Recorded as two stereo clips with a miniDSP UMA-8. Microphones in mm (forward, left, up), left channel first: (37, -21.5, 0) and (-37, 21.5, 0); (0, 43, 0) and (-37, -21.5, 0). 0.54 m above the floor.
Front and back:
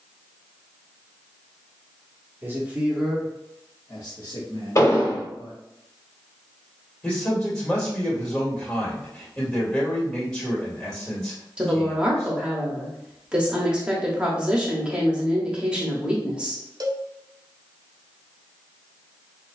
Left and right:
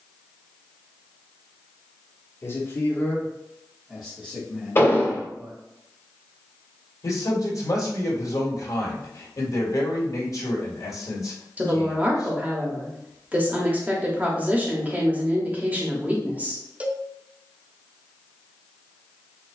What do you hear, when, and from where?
2.4 s a man speaking: 95° left, 1.2 m; by 5.6 s 60° right, 2 m
4.8 s an explosion: 10° left, 1.4 m
7.0 s a man speaking: 55° left, 2 m
11.6 s a woman speaking: 150° right, 1.0 m
16.8 s a cowbell: 170° left, 0.5 m